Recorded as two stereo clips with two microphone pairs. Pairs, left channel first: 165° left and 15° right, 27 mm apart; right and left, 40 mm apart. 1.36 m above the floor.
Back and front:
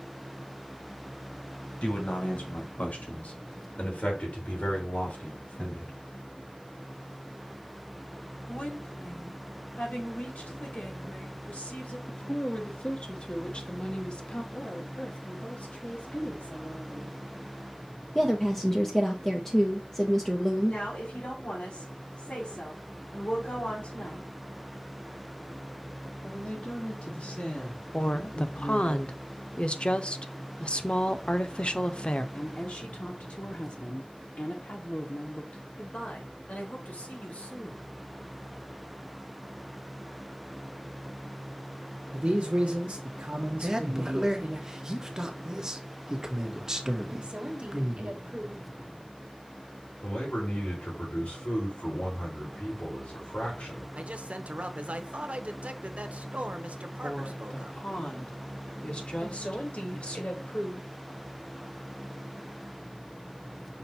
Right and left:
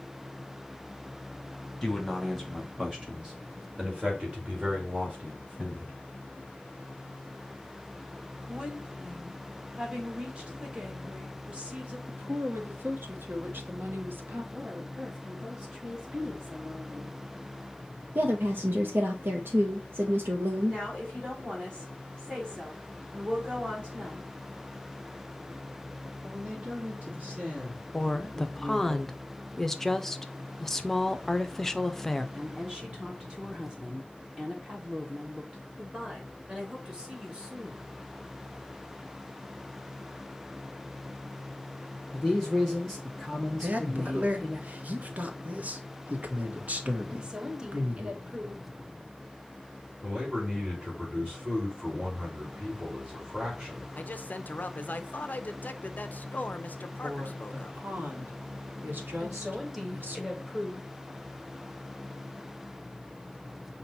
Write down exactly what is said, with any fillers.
You would not answer my questions, and affected to be very lofty and offended. Gwynplaine, having reached the gateway, perceives that the pool or the filter through which the money was pumped out of earth and goes transmitted somewhere. The other passengers get out there too, said Mister Bloom. Now, if you don't want us, say so, and we'll go on tonight. When they go into the sand, or the pond, is just a small artificial affair. And as she talked to her husband, Anna Pavlovna looked goodbye, but I hope to see you soon. For these reasons, the Commons... Dad, Butler, you stop this, he commanded sternly. So indeed, it had proved. The labor needed to produce food for one hundred people is a fraction. I just sent her up as I thought I detected that store Mister Parker spoke of. Pond is just... So indeed, it had proved.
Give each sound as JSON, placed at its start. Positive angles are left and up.
{"t": 1.8, "sound": "a man speaking", "azimuth_deg": -175, "distance_m": 1.2}
{"t": 8.5, "sound": "a woman speaking", "azimuth_deg": 155, "distance_m": 1.3}
{"t": 12.1, "sound": "a woman speaking", "azimuth_deg": 115, "distance_m": 0.9}
{"t": 14.5, "sound": "a woman speaking", "azimuth_deg": 165, "distance_m": 2.0}
{"t": 18.1, "sound": "a woman speaking", "azimuth_deg": 90, "distance_m": 0.6}
{"t": 20.7, "sound": "a woman speaking", "azimuth_deg": 145, "distance_m": 2.0}
{"t": 26.2, "sound": "a woman speaking", "azimuth_deg": 135, "distance_m": 2.5}
{"t": 27.9, "sound": "a woman speaking", "azimuth_deg": -165, "distance_m": 0.5}
{"t": 32.3, "sound": "a woman speaking", "azimuth_deg": 170, "distance_m": 0.7}
{"t": 35.8, "sound": "a man speaking", "azimuth_deg": 160, "distance_m": 1.6}
{"t": 42.1, "sound": "a man speaking", "azimuth_deg": 0, "distance_m": 0.7}
{"t": 43.6, "sound": "a man speaking", "azimuth_deg": 50, "distance_m": 0.9}
{"t": 47.1, "sound": "a woman speaking", "azimuth_deg": 25, "distance_m": 1.2}
{"t": 50.0, "sound": "a man speaking", "azimuth_deg": 150, "distance_m": 2.0}
{"t": 54.0, "sound": "a man speaking", "azimuth_deg": -50, "distance_m": 0.5}
{"t": 57.0, "sound": "a woman speaking", "azimuth_deg": 120, "distance_m": 1.2}
{"t": 59.2, "sound": "a woman speaking", "azimuth_deg": 175, "distance_m": 1.1}